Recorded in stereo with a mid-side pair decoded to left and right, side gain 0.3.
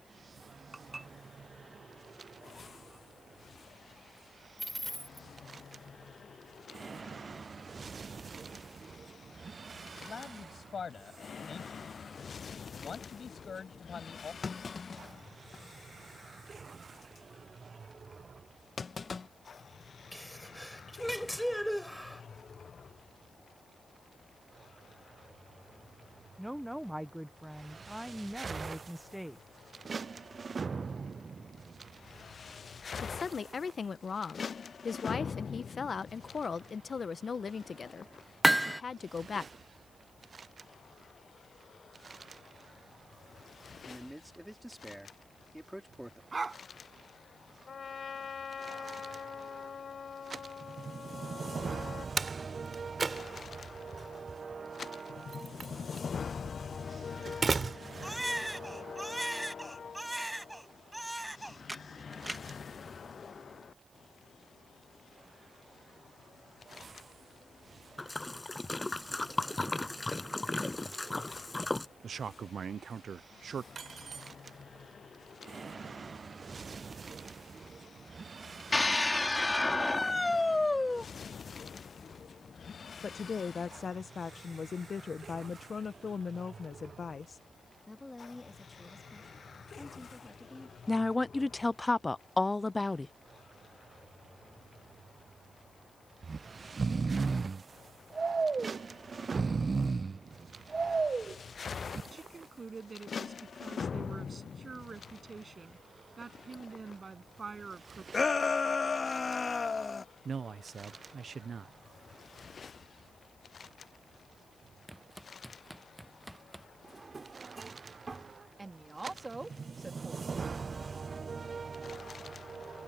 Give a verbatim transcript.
Lad of Sparta, ancient, want to be scourged upon the altar. No, no, my good friend. I never make mistakes. But suddenly everything went wrong. His wife and he fell out and quarreled until there was no living together. She had to go back. In the midst of his despair, he approached Porthos. The shock of my encounter short. But today that satisfaction was embittered by Matrona Filimonovna's advice. Now I want you to tell Papa all about it. She concluded that it was because they were of secure reputation, not pinned in by the fire of corruption. No, I said, I should not. And me also, said Porthos.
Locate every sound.
0.7 s dishes clattering: 30° right
4.6 s a dropped coin: 10° right
10.0 s a man speaking: 55° left
14.4 s a clunk: 45° left
20.1 s a sneeze: 5° right
26.4 s a woman speaking: 10° right
33.0 s a woman speaking: 50° left
38.4 s hammering: 15° right
43.9 s a man speaking: 10° right
46.3 s a dog barking: 45° right
47.7 s a trumpet: 55° left
52.2 s a door slam: 50° right
58.0 s a baby crying: 15° right
61.7 s a camera shutter: 15° right
68.0 s a splash: 15° left
72.0 s a man speaking: 65° right
73.8 s cutlery clinking: 65° right
78.7 s a scream: 15° left
83.0 s a woman speaking: 50° left
87.9 s a woman speaking: 15° left
90.9 s a woman speaking: 20° left
96.2 s snoring: 50° right
102.1 s a woman speaking: 50° right
108.1 s a shout: 40° left
110.2 s a man speaking: 60° right
114.9 s footsteps: 10° right
116.8 s a drawer: 45° right
118.6 s a woman speaking: 35° right